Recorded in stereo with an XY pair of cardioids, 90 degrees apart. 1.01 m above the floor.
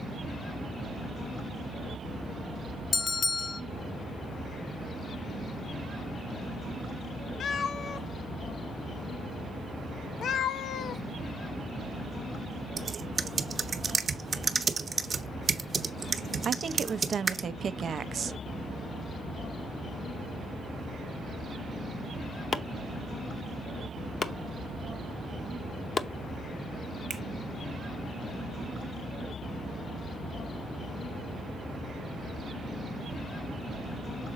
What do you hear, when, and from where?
2.9 s a bell: 50° left, 0.9 m
7.4 s a cat meowing: 70° left, 0.5 m
12.8 s typing on a keyboard: 40° right, 1.0 m
16.4 s a woman speaking: 55° right, 0.6 m
22.5 s chopping: 50° left, 0.8 m
27.1 s a finger snap: 60° right, 1.1 m